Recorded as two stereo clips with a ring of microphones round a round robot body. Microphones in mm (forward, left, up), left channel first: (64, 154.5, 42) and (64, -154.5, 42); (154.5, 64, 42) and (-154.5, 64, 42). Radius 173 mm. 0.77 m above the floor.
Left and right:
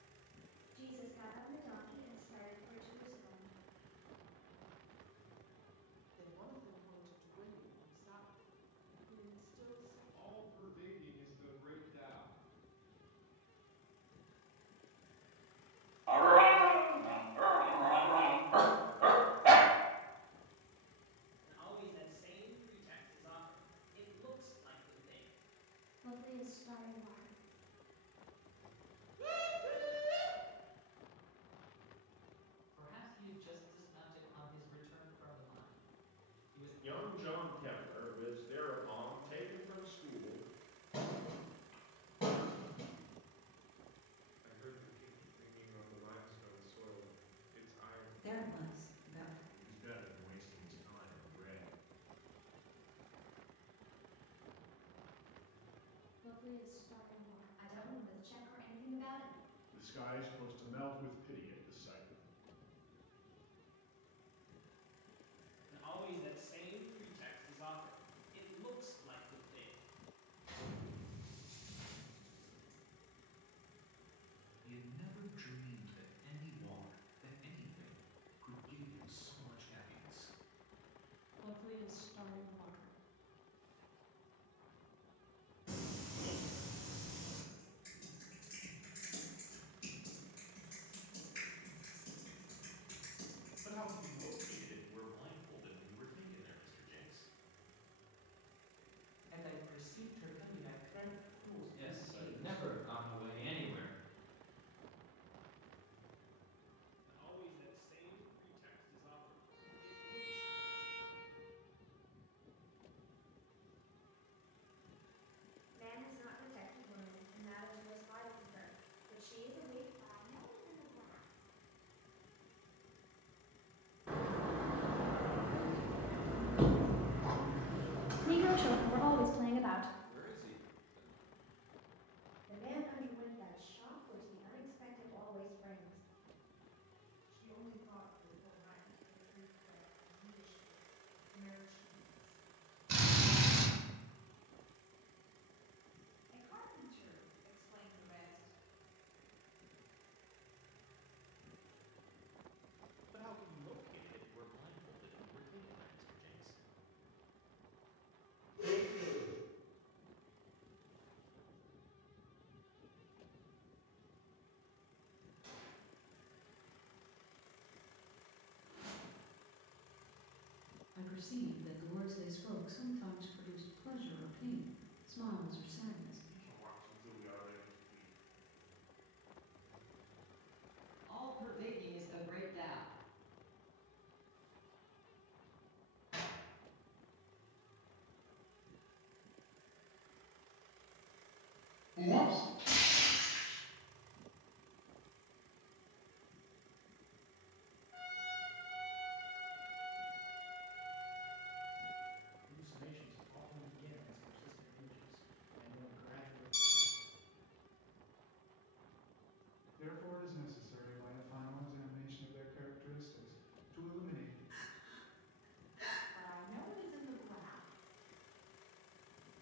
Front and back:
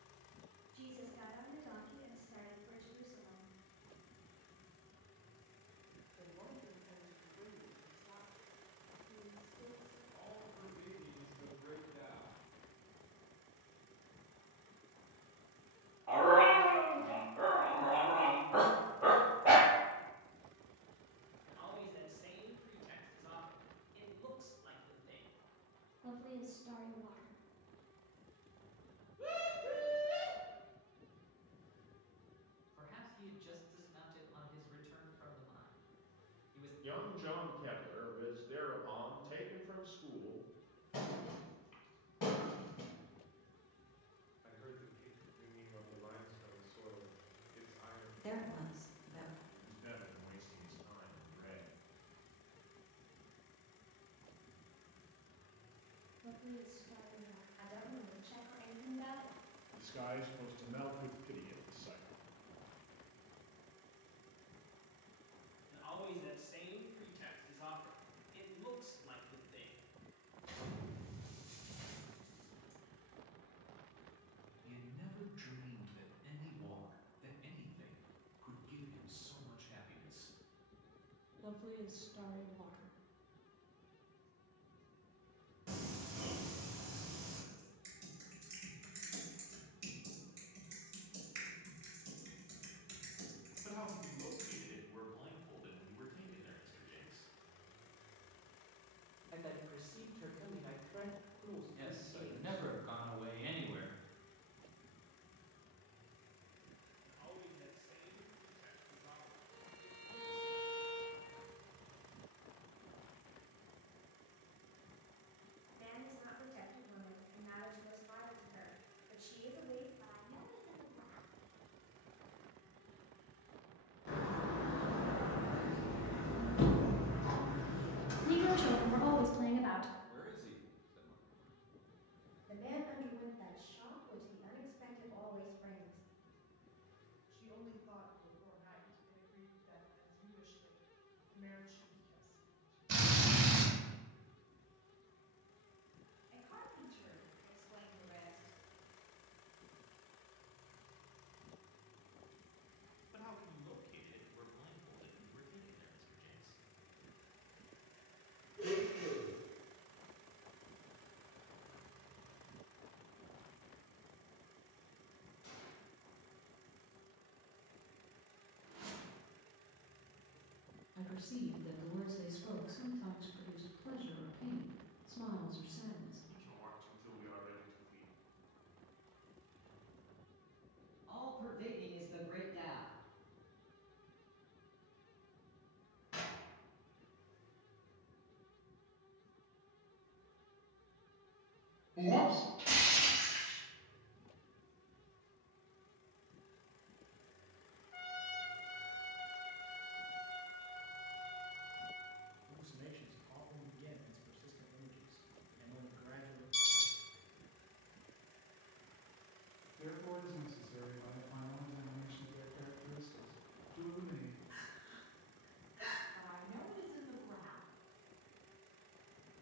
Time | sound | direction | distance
0.7 | a woman speaking | 175° left | 0.9 m
6.2 | a woman speaking | 75° right | 0.7 m
10.1 | a man speaking | 80° left | 1.2 m
16.1 | a dog barking | 95° right | 0.7 m
21.4 | a man speaking | 170° left | 1.2 m
26.0 | a woman speaking | 115° left | 1.3 m
29.2 | a scream | 95° right | 0.6 m
32.8 | a man speaking | 90° left | 2.0 m
36.8 | a man speaking | 125° left | 1.0 m
40.9 | a thud | 15° left | 1.3 m
44.4 | a man speaking | 85° right | 0.7 m
48.2 | a woman speaking | 90° left | 1.0 m
49.5 | a man speaking | 140° left | 1.5 m
56.2 | a woman speaking | 130° left | 0.6 m
57.6 | a woman speaking | 130° left | 1.6 m
59.7 | a man speaking | 125° left | 0.6 m
65.7 | a man speaking | 20° left | 1.4 m
70.4 | an explosion | 110° left | 2.0 m
74.6 | a man speaking | 135° left | 1.5 m
81.4 | a woman speaking | 105° left | 0.6 m
85.7 | singing | 150° left | 1.2 m
87.5 | typing on a keyboard | 150° left | 1.5 m
93.6 | a man speaking | 85° left | 1.6 m
99.3 | a woman speaking | 105° left | 1.6 m
101.8 | a man speaking | 170° left | 1.6 m
107.0 | a man speaking | 130° left | 1.0 m
109.5 | a violin | 35° left | 0.7 m
115.8 | a woman speaking | 175° left | 1.3 m
120.0 | a woman speaking | straight behind | 0.8 m
124.1 | a door slam | 10° right | 0.6 m
128.2 | a woman speaking | 10° left | 0.6 m
130.1 | a man speaking | 95° right | 0.6 m
132.5 | a woman speaking | 155° left | 1.6 m
137.3 | a woman speaking | 115° left | 1.7 m
142.9 | a drill | 130° right | 0.8 m
146.3 | a woman speaking | 175° left | 1.0 m
153.1 | a man speaking | 10° right | 0.6 m
158.6 | a blender | 110° left | 2.0 m
165.4 | a gunshot | 25° right | 1.0 m
168.6 | a whoosh | 165° right | 0.6 m
170.9 | a woman speaking | 55° left | 1.0 m
176.3 | a man speaking | 175° left | 0.9 m
181.1 | a man speaking | 95° right | 1.3 m
186.1 | knocking | 40° left | 0.9 m
192.0 | breaking glass | 95° left | 1.5 m
197.9 | a trumpet | 20° left | 0.7 m
202.5 | a man speaking | 135° left | 0.7 m
206.5 | an alarm | 10° left | 1.2 m
209.8 | a man speaking | 70° left | 1.5 m
214.5 | crying | 100° left | 1.2 m
216.1 | a woman speaking | 145° left | 1.6 m